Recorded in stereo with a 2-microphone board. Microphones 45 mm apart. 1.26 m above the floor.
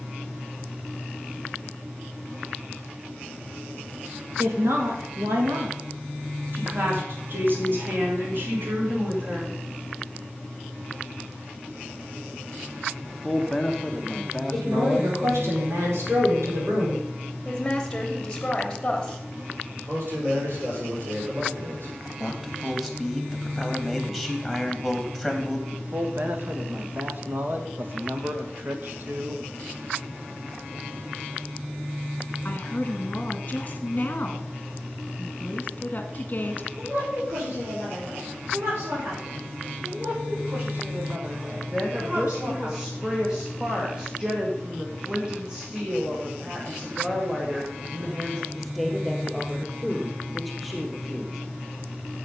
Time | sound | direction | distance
4.4 | a woman speaking | 75° right (ahead or behind) | 2.0 m
6.5 | a woman speaking | 55° right (ahead or behind) | 3.5 m
13.1 | a man speaking | 10° left (ahead or behind) | 0.9 m
14.5 | a woman speaking | 85° right | 5 m
17.4 | a woman speaking | 15° left (ahead or behind) | 2.5 m
19.9 | a man speaking | 60° right (ahead or behind) | 5 m
22.2 | a man speaking | 10° right (ahead or behind) | 2 m
25.7 | a man speaking | 45° right (ahead or behind) | 1.4 m
32.5 | a woman speaking | 35° left (ahead or behind) | 1.6 m
36.8 | a woman speaking | 65° right (ahead or behind) | 3.5 m
39.8 | a woman speaking | 55° right (ahead or behind) | 6 m
41.7 | a woman speaking | 20° right (ahead or behind) | 1.7 m
48.5 | a woman speaking | 5° right (ahead or behind) | 3.5 m